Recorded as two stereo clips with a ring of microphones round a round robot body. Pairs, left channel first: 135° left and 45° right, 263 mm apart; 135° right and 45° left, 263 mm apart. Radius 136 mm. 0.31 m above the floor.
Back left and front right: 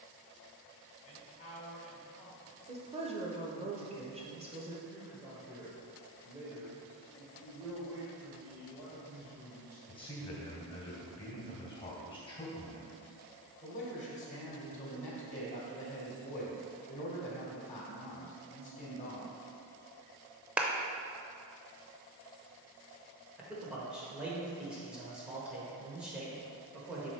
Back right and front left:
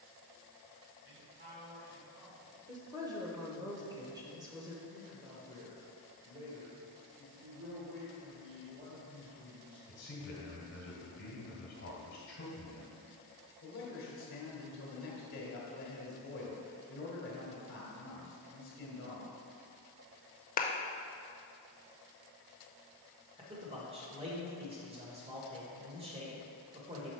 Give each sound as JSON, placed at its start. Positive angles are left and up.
{"t": 1.1, "sound": "a man speaking", "azimuth_deg": 80, "distance_m": 1.8}
{"t": 2.7, "sound": "a woman speaking", "azimuth_deg": -15, "distance_m": 1.1}
{"t": 4.9, "sound": "a man speaking", "azimuth_deg": 30, "distance_m": 1.4}
{"t": 9.9, "sound": "a man speaking", "azimuth_deg": -160, "distance_m": 1.9}
{"t": 13.6, "sound": "a man speaking", "azimuth_deg": -165, "distance_m": 1.5}
{"t": 20.6, "sound": "a clap", "azimuth_deg": -125, "distance_m": 0.7}
{"t": 23.4, "sound": "a man speaking", "azimuth_deg": 35, "distance_m": 1.5}